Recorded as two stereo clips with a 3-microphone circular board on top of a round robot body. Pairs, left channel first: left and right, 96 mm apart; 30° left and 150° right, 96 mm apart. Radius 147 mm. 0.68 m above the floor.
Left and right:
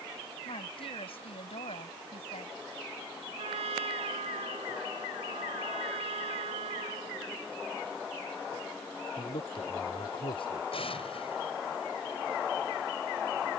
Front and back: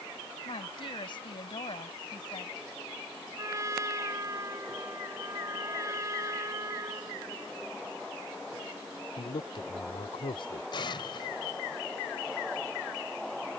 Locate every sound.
0.5 s a woman speaking: 65° left; by 2.6 s 75° left
3.4 s a trumpet: 90° right
9.2 s a man speaking: 65° left
10.7 s an explosion: 70° left